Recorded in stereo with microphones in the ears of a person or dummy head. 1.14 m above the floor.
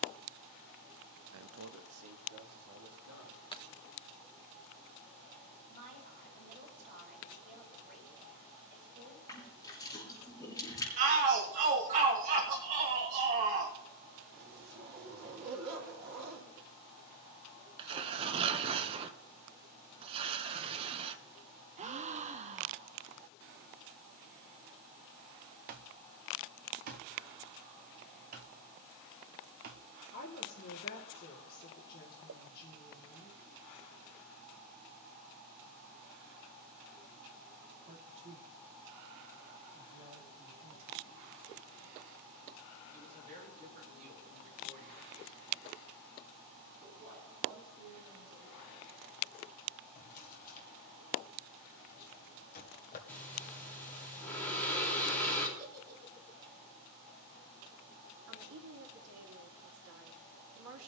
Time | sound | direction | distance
1.3 | a man speaking | 75° right (ahead or behind) | 0.6 m
3.5 | a crack | 20° left (ahead or behind) | 0.8 m
5.7 | a woman speaking | 45° right (ahead or behind) | 6.5 m
9.3 | crushing | 25° left (ahead or behind) | 7 m
11.0 | a shout | 40° right (ahead or behind) | 1.6 m
14.3 | a zipper | 50° right (ahead or behind) | 3 m
17.8 | tearing paper | 30° right (ahead or behind) | 0.8 m
21.8 | a gasp | 35° right (ahead or behind) | 0.6 m
25.7 | an alarm clock | 40° right (ahead or behind) | 0.7 m
30.1 | a woman speaking | 55° left (ahead or behind) | 2.5 m
32.3 | a pop | 65° right (ahead or behind) | 0.5 m
37.9 | a man speaking | 35° right (ahead or behind) | 3 m
42.9 | a man speaking | 40° right (ahead or behind) | 6 m
46.8 | a woman speaking | 35° right (ahead or behind) | 5 m
50.0 | a drawer | 45° left (ahead or behind) | 1.8 m
53.1 | breathing | 15° left (ahead or behind) | 4.5 m
55.6 | a giggle | 20° right (ahead or behind) | 1.6 m
58.3 | a woman speaking | 75° right (ahead or behind) | 3 m